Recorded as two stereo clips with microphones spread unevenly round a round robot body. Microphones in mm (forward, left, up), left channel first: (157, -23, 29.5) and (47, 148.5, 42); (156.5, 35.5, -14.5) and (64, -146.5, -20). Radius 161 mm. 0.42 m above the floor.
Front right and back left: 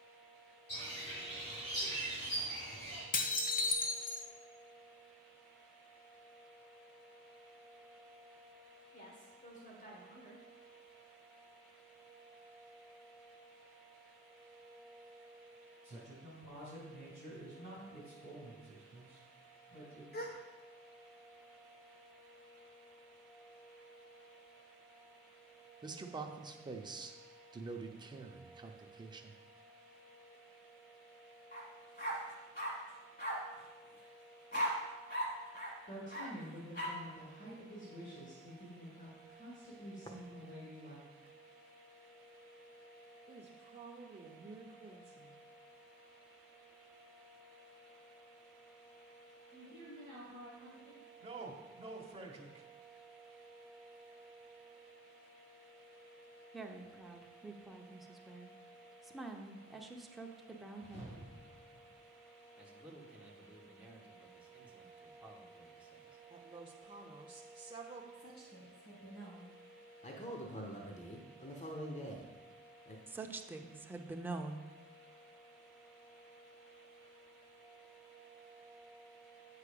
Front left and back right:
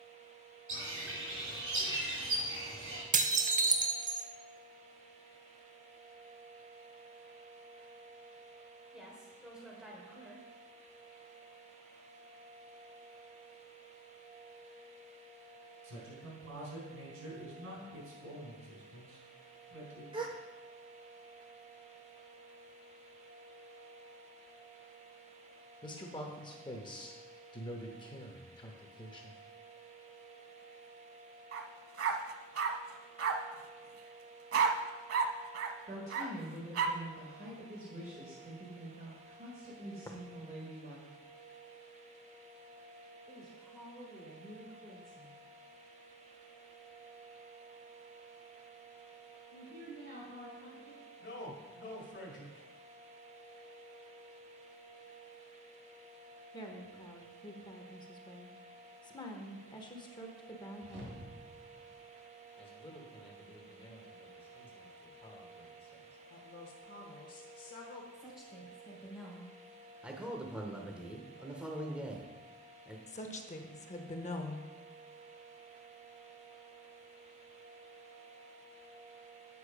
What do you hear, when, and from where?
0.7 s a bird: 105° right, 3.5 m
3.1 s dishes clattering: 85° right, 0.6 m
8.9 s a woman speaking: 30° right, 1.7 m
15.8 s a man speaking: 110° right, 4 m
20.1 s a gasp: 60° right, 1.2 m
25.8 s a man speaking: 90° left, 0.8 m
31.5 s a dog barking: 120° right, 0.8 m
35.9 s a woman speaking: 95° right, 1.8 m
40.0 s tapping: straight ahead, 1.1 m
43.3 s a woman speaking: 145° left, 0.9 m
49.5 s a woman speaking: 85° right, 5 m
51.2 s a man speaking: 65° left, 1.9 m
56.5 s a woman speaking: 30° left, 0.9 m
60.8 s a whoosh: 100° right, 2.5 m
62.6 s a man speaking: 40° left, 1.3 m
66.3 s a woman speaking: 60° left, 1.0 m
68.1 s a woman speaking: 35° right, 3 m
70.0 s a man speaking: 35° right, 1.0 m
73.1 s a woman speaking: 45° left, 0.8 m